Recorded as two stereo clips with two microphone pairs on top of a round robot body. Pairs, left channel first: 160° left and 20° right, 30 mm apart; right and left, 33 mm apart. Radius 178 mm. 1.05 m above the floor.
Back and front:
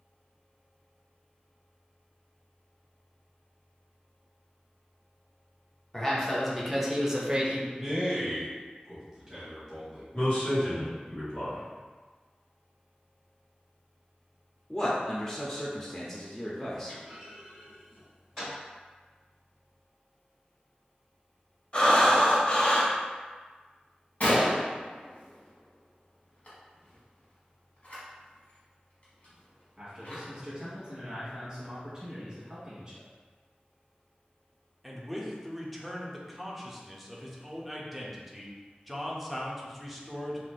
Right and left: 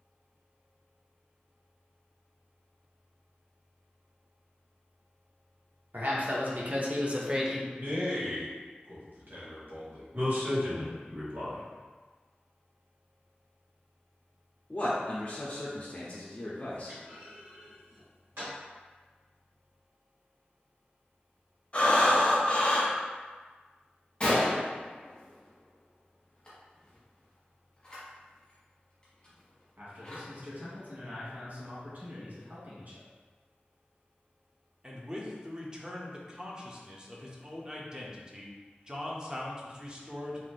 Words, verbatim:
Perhaps that was because he was afraid he After this, Mister Templeton and I found some opportunities of helping each other. And with the return of the consciousness of his own identity, John Silence was restored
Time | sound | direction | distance
5.9 | a man speaking | 90° left | 1.1 m
7.7 | a man speaking | 65° left | 1.3 m
10.1 | a man speaking | 110° left | 1.5 m
14.7 | a man speaking | 130° right | 0.8 m
16.9 | a clunk | 90° left | 1.0 m
21.7 | breathing | 145° right | 1.0 m
24.2 | a gunshot | 155° right | 1.0 m
29.8 | a man speaking | 50° left | 1.1 m
34.8 | a man speaking | 70° left | 0.8 m